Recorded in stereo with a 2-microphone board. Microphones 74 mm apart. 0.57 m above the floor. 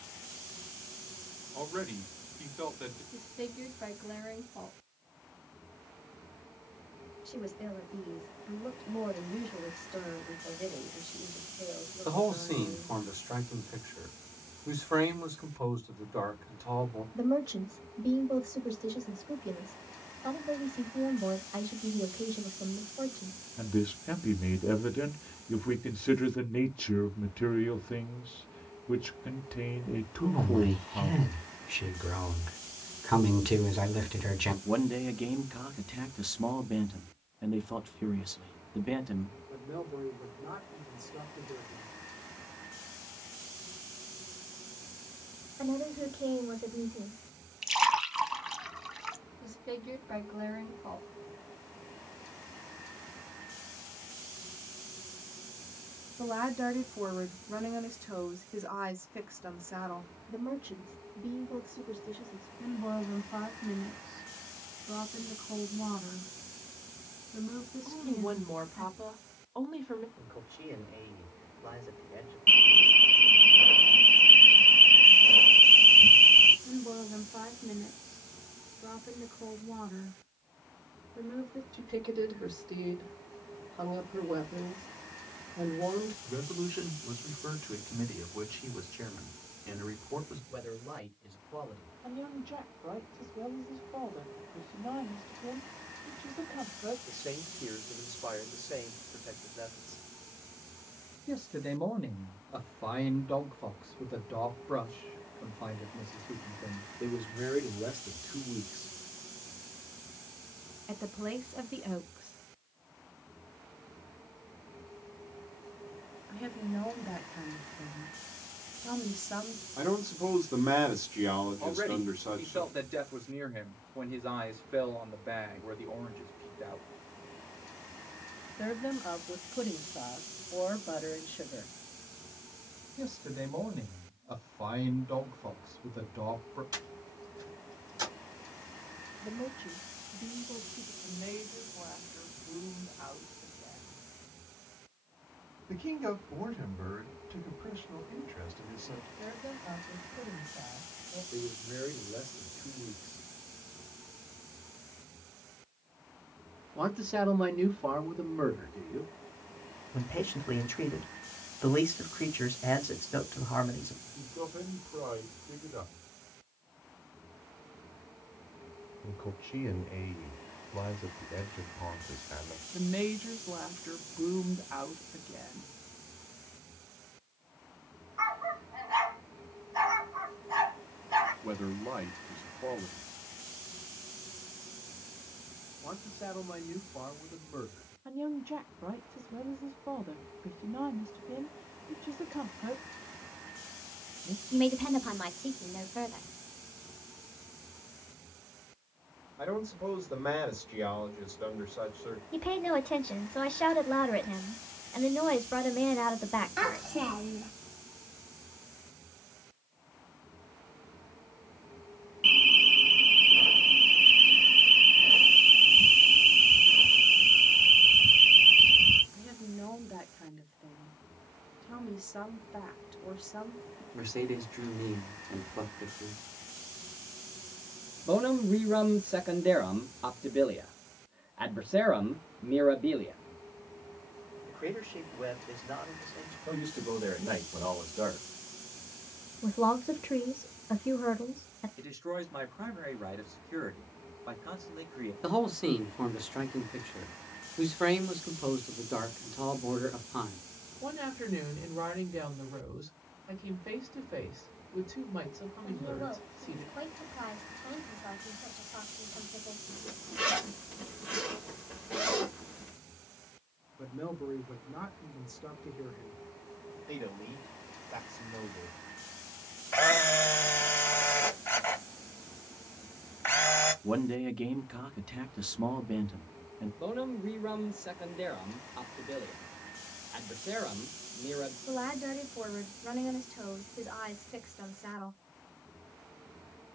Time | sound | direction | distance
1.5 | a man speaking | 15° right (ahead or behind) | 1.0 m
3.1 | a woman speaking | 5° right (ahead or behind) | 1.9 m
7.2 | a woman speaking | 5° left (ahead or behind) | 1.2 m
12.1 | a man speaking | 45° right (ahead or behind) | 1.8 m
17.1 | a woman speaking | 50° right (ahead or behind) | 1.4 m
23.6 | a man speaking | 15° left (ahead or behind) | 0.6 m
30.2 | a man speaking | 5° right (ahead or behind) | 1.5 m
34.6 | a man speaking | 5° right (ahead or behind) | 0.6 m
39.5 | a man speaking | 60° right (ahead or behind) | 1.8 m
45.6 | a woman speaking | 55° right (ahead or behind) | 2.5 m
47.6 | a splash | 5° right (ahead or behind) | 0.5 m
49.4 | a woman speaking | 60° right (ahead or behind) | 2.5 m
56.2 | a woman speaking | 30° right (ahead or behind) | 0.9 m
60.3 | a woman speaking | 25° right (ahead or behind) | 1.2 m
62.6 | a woman speaking | centre (ahead or behind) | 1.6 m
67.8 | a woman speaking | centre (ahead or behind) | 0.9 m
70.2 | a man speaking | 40° right (ahead or behind) | 1.9 m
72.5 | an alarm | 15° left (ahead or behind) | 0.6 m
76.7 | a woman speaking | centre (ahead or behind) | 0.8 m
81.7 | a woman speaking | 65° right (ahead or behind) | 1.4 m
86.2 | a man speaking | 50° right (ahead or behind) | 1.8 m
90.5 | a man speaking | 5° right (ahead or behind) | 1.8 m
92.0 | a woman speaking | 60° right (ahead or behind) | 1.5 m
97.1 | a man speaking | 45° right (ahead or behind) | 1.5 m
101.3 | a man speaking | 5° left (ahead or behind) | 1.4 m
107.0 | a man speaking | 20° right (ahead or behind) | 1.2 m
110.9 | a woman speaking | 15° right (ahead or behind) | 0.6 m
116.3 | a woman speaking | 5° left (ahead or behind) | 1.0 m
119.8 | a man speaking | 40° right (ahead or behind) | 1.3 m
121.6 | a man speaking | 30° right (ahead or behind) | 1.2 m
128.6 | a woman speaking | 25° left (ahead or behind) | 0.7 m
133.0 | a man speaking | 50° right (ahead or behind) | 1.6 m
136.7 | breathing | 60° right (ahead or behind) | 2.5 m
139.2 | a woman speaking | 25° right (ahead or behind) | 1.0 m
141.0 | a woman speaking | 55° right (ahead or behind) | 2 m
145.7 | a man speaking | 35° right (ahead or behind) | 2 m
149.2 | a woman speaking | 60° right (ahead or behind) | 2.5 m
151.3 | a man speaking | 40° right (ahead or behind) | 1.4 m
156.8 | a man speaking | 15° right (ahead or behind) | 0.9 m
159.9 | a man speaking | 35° left (ahead or behind) | 0.9 m
164.0 | a man speaking | 55° right (ahead or behind) | 2 m
169.0 | a man speaking | 25° left (ahead or behind) | 0.7 m
172.7 | a woman speaking | 20° right (ahead or behind) | 0.6 m
178.2 | a dog barking | 65° right (ahead or behind) | 1.6 m
181.4 | a man speaking | 25° right (ahead or behind) | 0.6 m
185.8 | a man speaking | 25° left (ahead or behind) | 0.8 m
188.1 | a woman speaking | 35° right (ahead or behind) | 0.6 m
194.5 | a woman speaking | centre (ahead or behind) | 0.9 m
199.4 | a man speaking | 45° right (ahead or behind) | 2 m
202.3 | a woman speaking | 15° left (ahead or behind) | 0.8 m
206.6 | a child speaking | 10° right (ahead or behind) | 0.8 m
212.2 | an alarm | centre (ahead or behind) | 0.5 m
219.1 | a woman speaking | 10° right (ahead or behind) | 1.1 m
223.9 | a man speaking | 45° right (ahead or behind) | 1.3 m
228.1 | a man speaking | 20° right (ahead or behind) | 0.6 m
234.5 | a man speaking | 30° right (ahead or behind) | 1.8 m
236.5 | a man speaking | 55° right (ahead or behind) | 1.7 m
239.4 | a woman speaking | 25° left (ahead or behind) | 0.6 m
241.8 | a man speaking | 45° right (ahead or behind) | 0.8 m
245.2 | a man speaking | 10° right (ahead or behind) | 0.8 m
250.8 | a woman speaking | 50° right (ahead or behind) | 2.5 m
255.6 | a woman speaking | 60° right (ahead or behind) | 2.5 m
259.7 | a zipper | 15° right (ahead or behind) | 1.2 m
263.8 | a man speaking | centre (ahead or behind) | 0.8 m
266.9 | a man speaking | 60° right (ahead or behind) | 1.7 m
269.7 | a camera shutter | 30° left (ahead or behind) | 0.7 m
273.8 | a man speaking | 10° right (ahead or behind) | 0.6 m
276.8 | a man speaking | 10° right (ahead or behind) | 1.1 m
281.7 | a woman speaking | 10° right (ahead or behind) | 1.0 m